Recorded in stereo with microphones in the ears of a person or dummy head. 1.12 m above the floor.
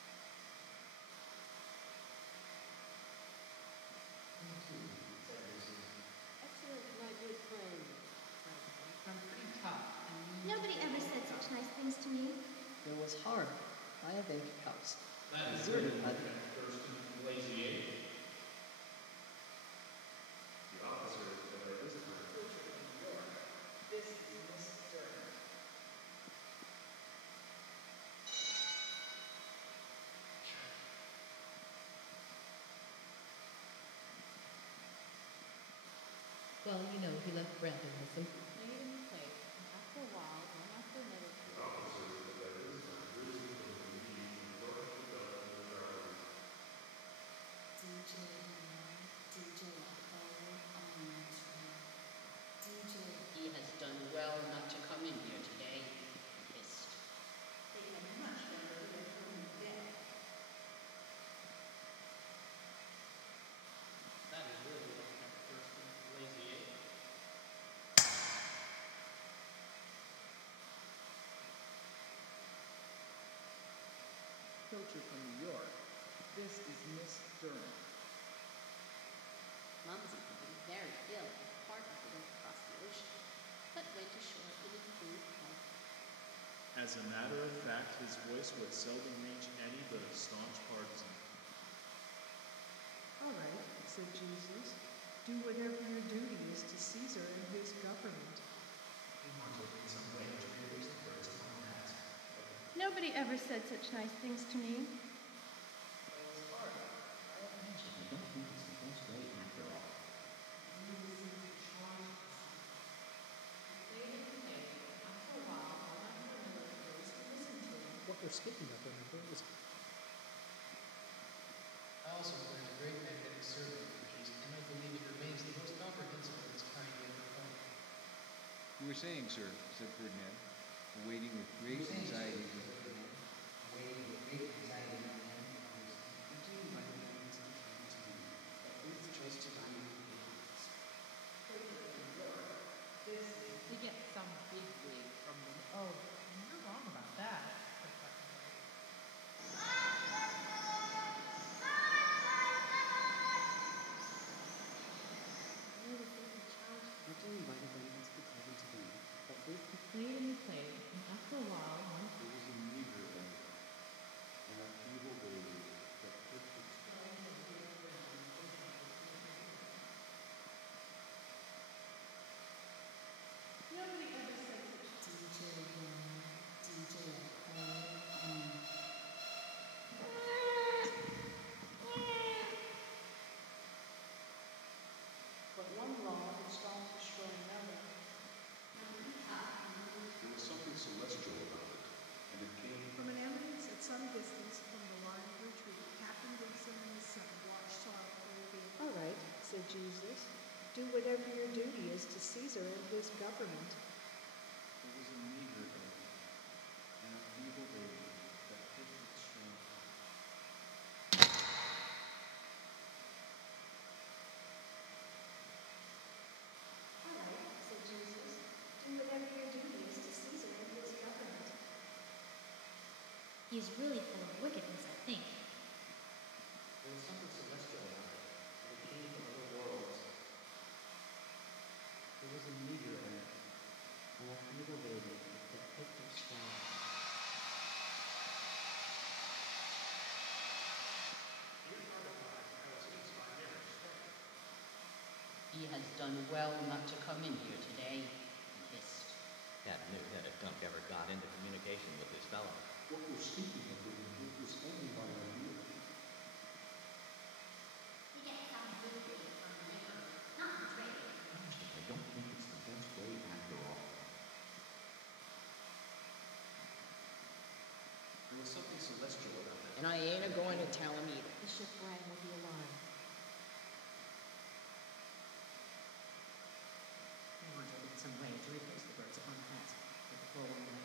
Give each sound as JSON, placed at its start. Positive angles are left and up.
{"t": 4.4, "sound": "a man speaking", "side_deg": -25, "distance_m": 4.0}
{"t": 6.4, "sound": "a woman speaking", "side_deg": -10, "distance_m": 1.0}
{"t": 9.0, "sound": "a woman speaking", "side_deg": -10, "distance_m": 3.0}
{"t": 10.4, "sound": "a woman speaking", "side_deg": -65, "distance_m": 1.1}
{"t": 12.8, "sound": "a man speaking", "side_deg": 35, "distance_m": 0.5}
{"t": 15.3, "sound": "a man speaking", "side_deg": -60, "distance_m": 3.0}
{"t": 20.7, "sound": "a man speaking", "side_deg": -65, "distance_m": 5.5}
{"t": 22.3, "sound": "a woman speaking", "side_deg": -35, "distance_m": 4.5}
{"t": 28.3, "sound": "a bell", "side_deg": -25, "distance_m": 2.5}
{"t": 30.4, "sound": "whispering", "side_deg": -10, "distance_m": 1.5}
{"t": 36.6, "sound": "a woman speaking", "side_deg": 40, "distance_m": 0.7}
{"t": 38.4, "sound": "a woman speaking", "side_deg": -25, "distance_m": 0.9}
{"t": 41.4, "sound": "a man speaking", "side_deg": -70, "distance_m": 4.5}
{"t": 47.8, "sound": "a woman speaking", "side_deg": -25, "distance_m": 1.7}
{"t": 53.3, "sound": "a woman speaking", "side_deg": 0, "distance_m": 2.5}
{"t": 57.7, "sound": "a woman speaking", "side_deg": -55, "distance_m": 3.5}
{"t": 64.3, "sound": "a man speaking", "side_deg": -5, "distance_m": 3.0}
{"t": 68.0, "sound": "a clap", "side_deg": 40, "distance_m": 0.8}
{"t": 74.7, "sound": "a woman speaking", "side_deg": -20, "distance_m": 0.6}
{"t": 79.8, "sound": "a woman speaking", "side_deg": -5, "distance_m": 0.7}
{"t": 86.8, "sound": "a man speaking", "side_deg": -70, "distance_m": 1.3}
{"t": 93.2, "sound": "a woman speaking", "side_deg": -65, "distance_m": 1.1}
{"t": 99.2, "sound": "a man speaking", "side_deg": -50, "distance_m": 5.0}
{"t": 102.8, "sound": "a woman speaking", "side_deg": 0, "distance_m": 0.6}
{"t": 106.1, "sound": "a man speaking", "side_deg": -35, "distance_m": 5.5}
{"t": 107.6, "sound": "a man speaking", "side_deg": -15, "distance_m": 1.5}
{"t": 110.6, "sound": "a woman speaking", "side_deg": -50, "distance_m": 5.5}
{"t": 113.7, "sound": "a woman speaking", "side_deg": -85, "distance_m": 3.5}
{"t": 118.1, "sound": "a man speaking", "side_deg": 45, "distance_m": 0.6}
{"t": 122.0, "sound": "a man speaking", "side_deg": -5, "distance_m": 4.0}
{"t": 128.8, "sound": "a man speaking", "side_deg": 5, "distance_m": 0.5}
{"t": 131.7, "sound": "a man speaking", "side_deg": 5, "distance_m": 4.0}
{"t": 136.3, "sound": "a man speaking", "side_deg": -70, "distance_m": 2.5}
{"t": 141.5, "sound": "a woman speaking", "side_deg": -45, "distance_m": 4.5}
{"t": 143.7, "sound": "a woman speaking", "side_deg": -25, "distance_m": 1.2}
{"t": 145.7, "sound": "a woman speaking", "side_deg": 10, "distance_m": 1.1}
{"t": 149.4, "sound": "a shout", "side_deg": 5, "distance_m": 3.5}
{"t": 155.7, "sound": "a woman speaking", "side_deg": -30, "distance_m": 1.3}
{"t": 157.1, "sound": "a man speaking", "side_deg": 20, "distance_m": 0.6}
{"t": 159.7, "sound": "a woman speaking", "side_deg": -45, "distance_m": 0.8}
{"t": 162.2, "sound": "a man speaking", "side_deg": -20, "distance_m": 1.1}
{"t": 166.9, "sound": "a woman speaking", "side_deg": -60, "distance_m": 3.5}
{"t": 173.7, "sound": "a woman speaking", "side_deg": -25, "distance_m": 2.5}
{"t": 175.0, "sound": "a woman speaking", "side_deg": -45, "distance_m": 1.2}
{"t": 177.5, "sound": "an alarm clock", "side_deg": -55, "distance_m": 6.0}
{"t": 179.9, "sound": "a cat meowing", "side_deg": -65, "distance_m": 0.8}
{"t": 185.6, "sound": "a woman speaking", "side_deg": -30, "distance_m": 1.9}
{"t": 188.8, "sound": "a woman speaking", "side_deg": -50, "distance_m": 4.5}
{"t": 190.2, "sound": "a man speaking", "side_deg": -35, "distance_m": 3.0}
{"t": 193.0, "sound": "a woman speaking", "side_deg": -75, "distance_m": 1.6}
{"t": 198.8, "sound": "a woman speaking", "side_deg": 35, "distance_m": 0.6}
{"t": 204.8, "sound": "a man speaking", "side_deg": -60, "distance_m": 2.0}
{"t": 211.1, "sound": "a door slam", "side_deg": -40, "distance_m": 0.6}
{"t": 217.0, "sound": "a woman speaking", "side_deg": -80, "distance_m": 3.0}
{"t": 223.5, "sound": "a woman speaking", "side_deg": -40, "distance_m": 1.2}
{"t": 226.8, "sound": "a man speaking", "side_deg": -35, "distance_m": 3.0}
{"t": 232.2, "sound": "a man speaking", "side_deg": 20, "distance_m": 3.0}
{"t": 236.1, "sound": "a hair dryer", "side_deg": 0, "distance_m": 3.0}
{"t": 241.6, "sound": "a man speaking", "side_deg": -65, "distance_m": 4.0}
{"t": 245.5, "sound": "a woman speaking", "side_deg": 5, "distance_m": 1.3}
{"t": 249.7, "sound": "a man speaking", "side_deg": 30, "distance_m": 0.7}
{"t": 252.9, "sound": "a man speaking", "side_deg": -45, "distance_m": 2.5}
{"t": 258.1, "sound": "a woman speaking", "side_deg": -70, "distance_m": 3.5}
{"t": 261.3, "sound": "a man speaking", "side_deg": -15, "distance_m": 1.2}
{"t": 268.3, "sound": "a man speaking", "side_deg": -70, "distance_m": 2.5}
{"t": 269.8, "sound": "a woman speaking", "side_deg": 30, "distance_m": 0.6}
{"t": 271.4, "sound": "a woman speaking", "side_deg": -5, "distance_m": 1.0}
{"t": 277.4, "sound": "a man speaking", "side_deg": -60, "distance_m": 1.1}